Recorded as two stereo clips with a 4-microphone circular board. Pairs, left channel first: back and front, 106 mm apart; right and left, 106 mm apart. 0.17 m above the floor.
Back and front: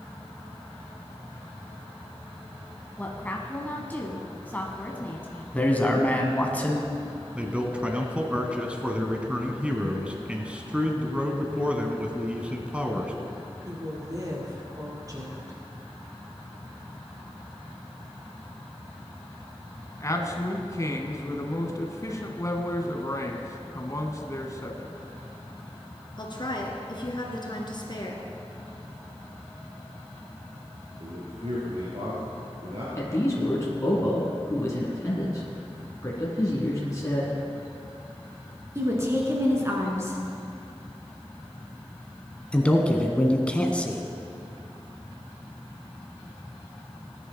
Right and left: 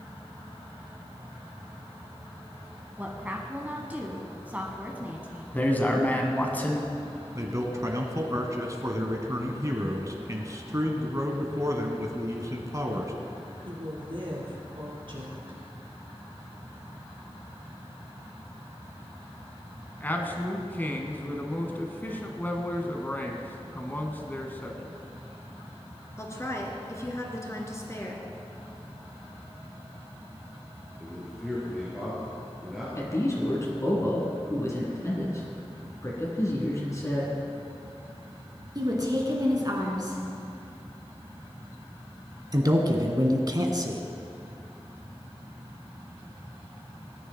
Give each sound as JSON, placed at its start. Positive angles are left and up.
{"t": 3.0, "sound": "a woman speaking", "azimuth_deg": 135, "distance_m": 1.0}
{"t": 5.5, "sound": "a man speaking", "azimuth_deg": -135, "distance_m": 1.4}
{"t": 7.3, "sound": "a man speaking", "azimuth_deg": 70, "distance_m": 1.4}
{"t": 13.7, "sound": "a woman speaking", "azimuth_deg": 55, "distance_m": 3.5}
{"t": 20.0, "sound": "a man speaking", "azimuth_deg": -150, "distance_m": 1.4}
{"t": 26.2, "sound": "a woman speaking", "azimuth_deg": -145, "distance_m": 2.0}
{"t": 31.0, "sound": "a man speaking", "azimuth_deg": 0, "distance_m": 3.0}
{"t": 33.0, "sound": "a man speaking", "azimuth_deg": -135, "distance_m": 1.9}
{"t": 38.8, "sound": "a woman speaking", "azimuth_deg": 55, "distance_m": 2.5}
{"t": 42.5, "sound": "a man speaking", "azimuth_deg": 105, "distance_m": 1.3}